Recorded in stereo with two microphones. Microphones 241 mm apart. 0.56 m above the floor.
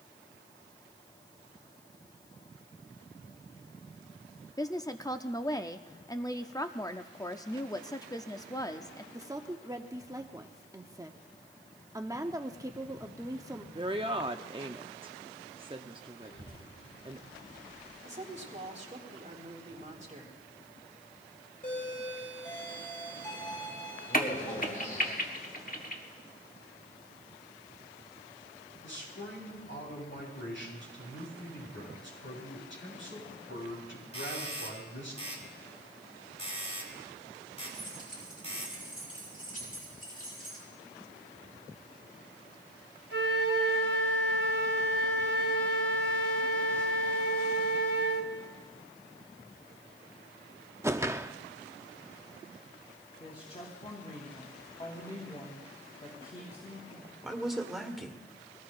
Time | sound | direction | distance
4.6 | a woman speaking | 15° left (ahead or behind) | 0.6 m
9.1 | a woman speaking | 15° right (ahead or behind) | 0.8 m
13.8 | a woman speaking | 20° right (ahead or behind) | 0.6 m
16.2 | a child speaking | 60° left (ahead or behind) | 4.5 m
18.0 | a man speaking | 30° right (ahead or behind) | 4 m
21.6 | a doorbell | 35° left (ahead or behind) | 7.5 m
24.1 | a crack | 35° left (ahead or behind) | 1.5 m
28.8 | a man speaking | 55° left (ahead or behind) | 7.5 m
34.1 | a doorbell | 25° left (ahead or behind) | 4 m
37.7 | keys jangling | 35° left (ahead or behind) | 8.5 m
43.1 | a flute | 65° left (ahead or behind) | 1.9 m
50.8 | a whoosh | 10° right (ahead or behind) | 0.6 m
53.2 | a woman speaking | 25° left (ahead or behind) | 3 m
57.2 | a man speaking | centre (ahead or behind) | 1.9 m